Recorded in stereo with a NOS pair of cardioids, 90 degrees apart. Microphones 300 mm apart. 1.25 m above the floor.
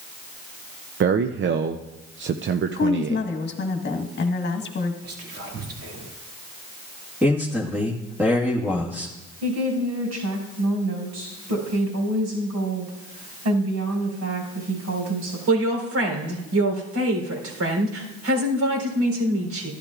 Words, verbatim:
Berry Hill, September twenty-eighth. Tony's mother was one of them, and her last word... Instantly, there he was. He gave neither check nor notes, but paid always in gold, and beyond the fact that he called himself... Well, your friend, your favourite friend, has invited me to meet you.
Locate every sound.
1.0 s a man speaking: 40° right, 0.6 m
2.8 s a woman speaking: 35° left, 1.5 m
5.0 s whispering: 55° right, 2.5 m
7.2 s a man speaking: 5° right, 1.5 m
9.4 s a woman speaking: 65° right, 5.5 m
15.5 s a woman speaking: 65° right, 3.5 m